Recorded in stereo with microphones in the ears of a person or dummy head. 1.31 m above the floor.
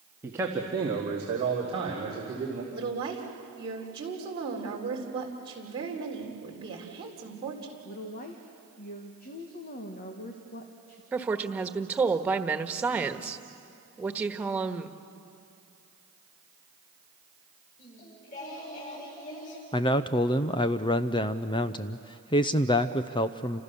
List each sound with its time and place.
0.2 s a man speaking: 15° right (ahead or behind), 1.6 m; by 2.6 s 35° right (ahead or behind), 4 m
2.7 s a woman speaking: 30° right (ahead or behind), 4 m
7.8 s a woman speaking: 45° left (ahead or behind), 1.6 m
11.1 s a woman speaking: 10° right (ahead or behind), 1.3 m
17.8 s singing: 40° left (ahead or behind), 9 m
19.7 s a man speaking: 20° left (ahead or behind), 0.5 m